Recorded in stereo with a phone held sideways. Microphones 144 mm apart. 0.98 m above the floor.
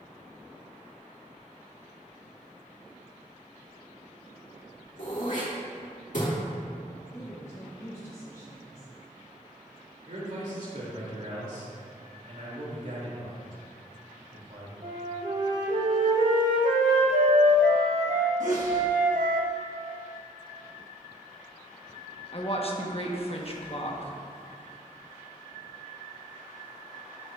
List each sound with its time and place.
5.0 s throat clearing: 60° left (ahead or behind), 1.9 m
7.1 s a woman speaking: 20° left (ahead or behind), 1.1 m
10.1 s a man speaking: 60° right (ahead or behind), 2.5 m
14.8 s a flute: 65° right (ahead or behind), 1.3 m
18.4 s a sneeze: 60° right (ahead or behind), 1.1 m
22.3 s a woman speaking: 45° left (ahead or behind), 1.0 m